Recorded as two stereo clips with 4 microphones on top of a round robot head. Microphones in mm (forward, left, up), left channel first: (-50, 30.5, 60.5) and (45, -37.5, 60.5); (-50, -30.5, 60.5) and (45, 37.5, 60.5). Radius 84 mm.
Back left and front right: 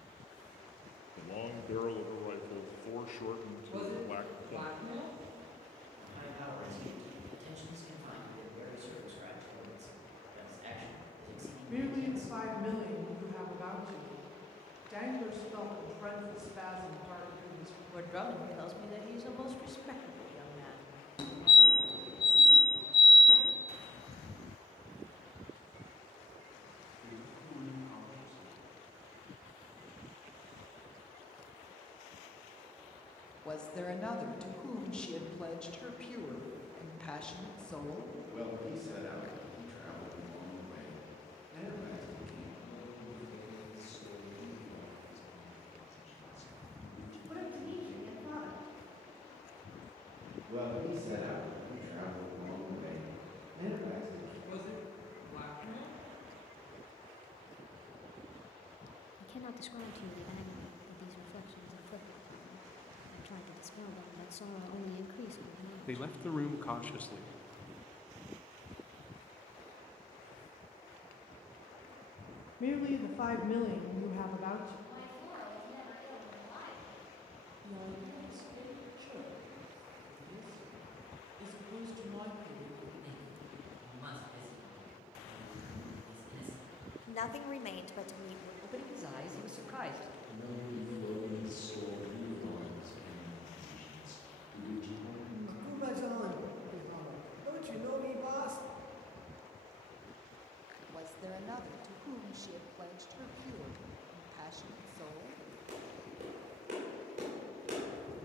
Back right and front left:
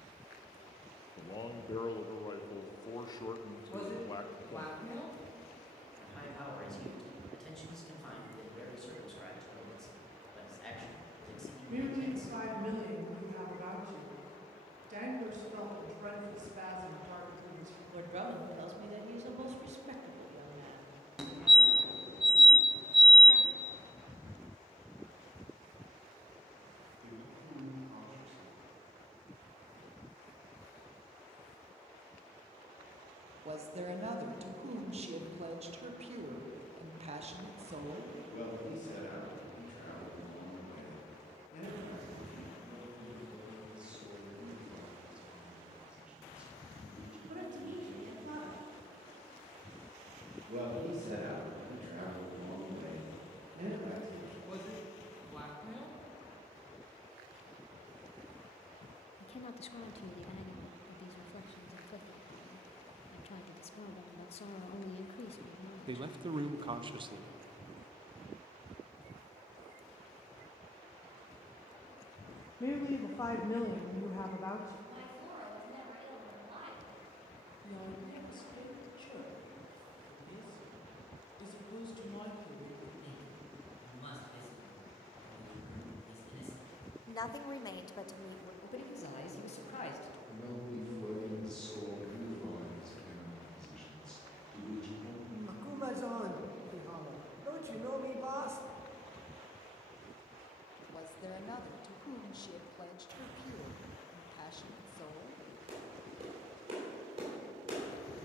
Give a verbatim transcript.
The long barrel of a rifle, foreshortened to a black point. Black point? Nine hours. Attention is confined to a very circumscribed towards. That's actually Mutants five million who have about you. Dangler felt a dreadful spasm part of his. What Drummond tells me that he's a most respectable young man. Was there another to whom she had pledged her pure and passionate soul? Well, he set out, he traveled a long way. What did he do? Well, he set out, he traveled a long way. Was it blackmail? I cannot describe to you the agony that these reflections inflicted. Tried to dispel them, but sorrow only increased with me. They left the room cautiously. Merely the five million you have about you. My Flora was never ill in life. Young and spiritual. Yes, as opposed to my period. You must listen. Nothing remained but to meet with open his eyes and was surprised. No flowing soul lines. Macumazan, don't you know me, boss? Was there another to whom she had pledged her pure and passionate soul?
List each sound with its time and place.
1.2 s a man speaking: 155° left, 0.5 m
3.7 s a man speaking: 75° right, 1.3 m
6.0 s a man speaking: 60° right, 2.5 m
11.7 s a woman speaking: 50° left, 2 m
17.9 s a woman speaking: 55° left, 1.2 m
21.2 s a fire alarm: 120° left, 1.6 m
27.0 s a man speaking: 75° left, 1.4 m
33.5 s a woman speaking: 60° left, 1.1 m
38.3 s a man speaking: 125° right, 2.5 m
42.6 s a man speaking: 115° left, 1.9 m
47.3 s a woman speaking: 45° left, 2 m
50.5 s a man speaking: 10° left, 1.4 m
54.5 s a man speaking: 130° left, 1.0 m
59.2 s a woman speaking: straight behind, 0.6 m
65.9 s a man speaking: 70° left, 0.6 m
72.6 s a woman speaking: 150° left, 0.5 m
74.9 s a woman speaking: 80° left, 2 m
77.6 s a woman speaking: 90° right, 1.6 m
83.0 s a man speaking: 110° right, 3 m
87.1 s a woman speaking: 160° left, 0.6 m
88.6 s a man speaking: 120° right, 1.2 m
90.3 s a man speaking: 130° left, 3 m
95.3 s a man speaking: 35° right, 1.0 m
100.9 s a woman speaking: 95° right, 0.7 m
105.7 s a clap: 15° right, 3.5 m